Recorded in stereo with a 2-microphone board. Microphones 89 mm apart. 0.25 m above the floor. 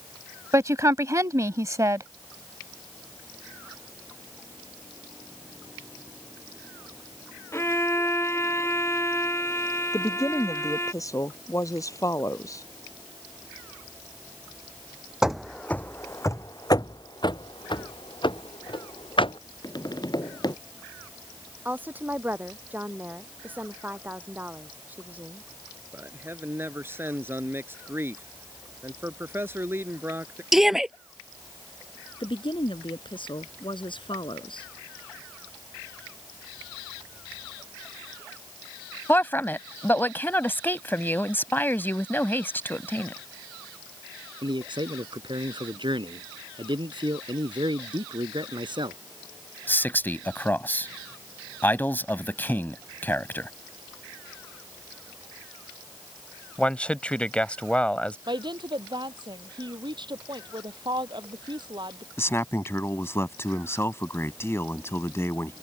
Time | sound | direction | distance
0.5 | a woman speaking | 35° right (ahead or behind) | ?
7.5 | a violin | 30° left (ahead or behind) | ?
9.9 | a woman speaking | 35° left (ahead or behind) | ?
15.2 | running footsteps | 10° right (ahead or behind) | ?
19.6 | tapping | 50° left (ahead or behind) | ?
21.6 | a woman speaking | 20° right (ahead or behind) | ?
25.9 | a man speaking | 25° right (ahead or behind) | ?
30.5 | a shout | 5° right (ahead or behind) | ?
32.2 | a woman speaking | 70° left (ahead or behind) | ?
39.1 | a woman speaking | 25° left (ahead or behind) | ?
44.4 | a man speaking | 65° right (ahead or behind) | ?
49.7 | a man speaking | 20° left (ahead or behind) | ?
56.6 | a man speaking | 15° left (ahead or behind) | ?
58.3 | a woman speaking | 55° right (ahead or behind) | ?
62.2 | a man speaking | 30° left (ahead or behind) | ?